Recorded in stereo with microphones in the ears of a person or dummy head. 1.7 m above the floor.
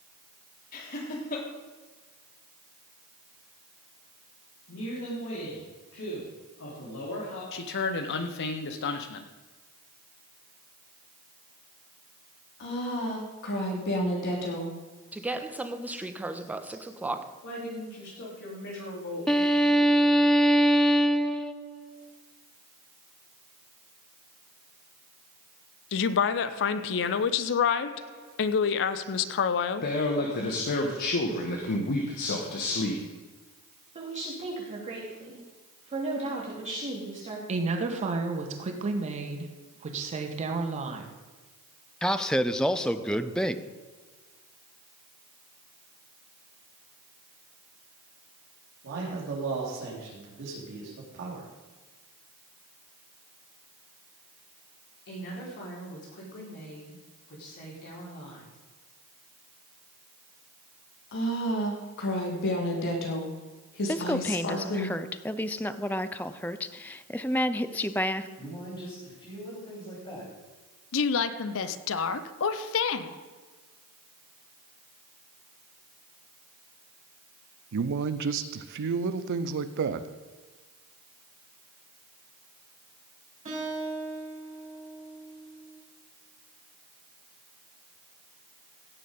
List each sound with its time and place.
0.7 s laughter: 45° left (ahead or behind), 3.5 m
4.7 s a man speaking: 80° left, 4 m
7.5 s a man speaking: 65° left (ahead or behind), 1.1 m
12.6 s a woman speaking: 60° left (ahead or behind), 3 m
15.1 s a woman speaking: 10° right (ahead or behind), 1.2 m
17.4 s a woman speaking: 65° left (ahead or behind), 4 m
19.3 s a violin: centre (ahead or behind), 0.6 m
25.9 s a woman speaking: 60° left (ahead or behind), 0.8 m
29.8 s a man speaking: 55° left (ahead or behind), 1.3 m
34.0 s a woman speaking: 30° right (ahead or behind), 3.5 m
37.5 s a woman speaking: 40° right (ahead or behind), 2.0 m
42.0 s a man speaking: centre (ahead or behind), 0.7 m
48.8 s a man speaking: 60° right (ahead or behind), 4 m
55.1 s a woman speaking: 60° left (ahead or behind), 4 m
61.1 s a woman speaking: 65° left (ahead or behind), 2.5 m
63.9 s a woman speaking: 10° left (ahead or behind), 0.7 m
68.4 s a man speaking: 30° left (ahead or behind), 4 m
70.9 s a woman speaking: 75° left (ahead or behind), 0.9 m
77.7 s a man speaking: 60° right (ahead or behind), 0.8 m
83.5 s a guitar: 35° right (ahead or behind), 4.5 m